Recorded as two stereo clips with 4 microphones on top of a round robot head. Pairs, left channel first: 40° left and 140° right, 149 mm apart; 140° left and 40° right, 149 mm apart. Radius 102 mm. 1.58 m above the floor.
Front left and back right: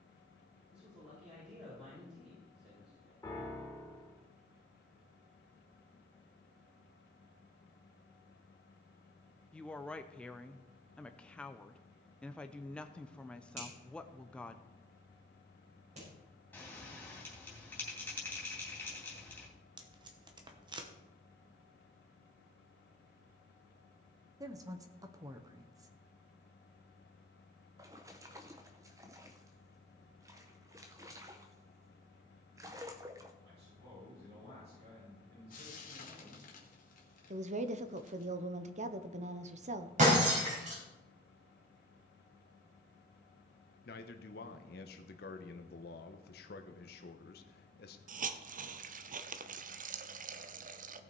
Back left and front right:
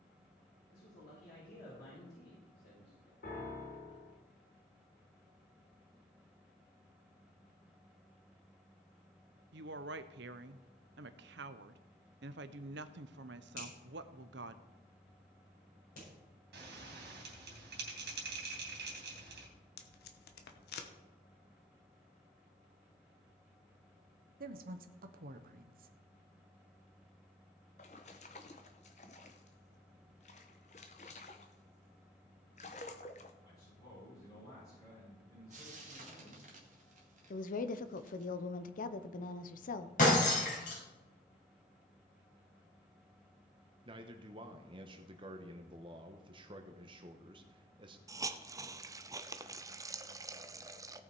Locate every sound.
0.7 s a man speaking: 165° left, 6 m
3.2 s a piano: 110° left, 2.5 m
9.5 s a woman speaking: 45° right, 0.6 m
13.6 s a finger snap: 175° left, 6.5 m
16.5 s a bell: 40° right, 3 m
19.8 s tape being pulled: 160° left, 0.9 m
24.4 s a woman speaking: 70° right, 0.8 m
27.8 s a splash: 160° left, 0.6 m
33.4 s a man speaking: 165° right, 6.5 m
35.5 s frying: 5° left, 2 m
37.3 s a woman speaking: 175° left, 0.7 m
40.0 s breaking glass: straight behind, 5.5 m
43.9 s a man speaking: 20° left, 0.9 m
48.1 s a hiss: 110° right, 0.7 m